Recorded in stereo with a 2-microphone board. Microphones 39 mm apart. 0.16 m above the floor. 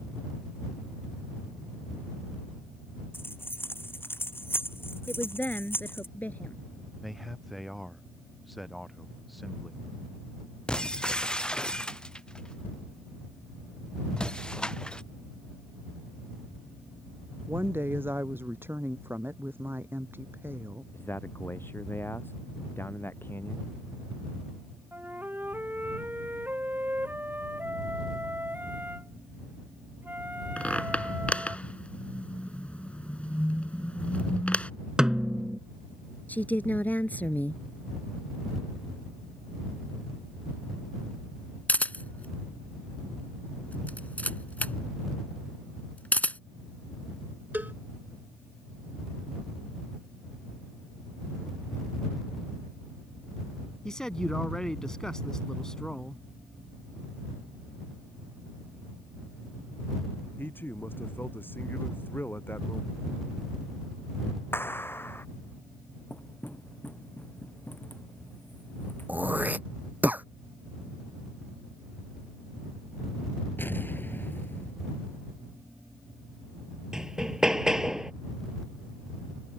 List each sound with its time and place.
3.1 s keys jangling: 80° left
5.1 s a woman speaking: 50° left (ahead or behind)
7.0 s a man speaking: centre (ahead or behind)
10.7 s breaking glass: 25° left (ahead or behind)
17.5 s a woman speaking: 75° right (ahead or behind)
20.9 s a man speaking: 75° left (ahead or behind)
24.9 s a flute: 55° right (ahead or behind)
30.6 s a squeak: 35° left (ahead or behind)
35.0 s a snare drum: 15° right (ahead or behind)
36.3 s a woman speaking: 50° left (ahead or behind)
41.7 s a camera shutter: 45° left (ahead or behind)
47.5 s a cowbell: 55° right (ahead or behind)
53.9 s a man speaking: 20° left (ahead or behind)
60.4 s a man speaking: 65° left (ahead or behind)
64.5 s a clap: 80° left
66.1 s knocking: 55° left (ahead or behind)
69.1 s throat clearing: 50° right (ahead or behind)
73.6 s an explosion: 65° left (ahead or behind)
76.9 s hammering: 15° right (ahead or behind)